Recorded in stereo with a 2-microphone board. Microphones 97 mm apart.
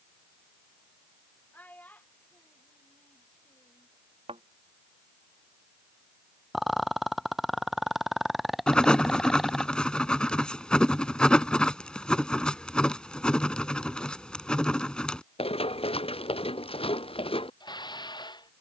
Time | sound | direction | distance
1.5 | a child speaking | 15° left (ahead or behind) | ?
4.3 | a thud | 85° right | ?
6.5 | a rattle | centre (ahead or behind) | ?
8.7 | writing | 10° left (ahead or behind) | ?
15.4 | running footsteps | 85° left | ?
17.6 | dishes clattering | 50° left (ahead or behind) | ?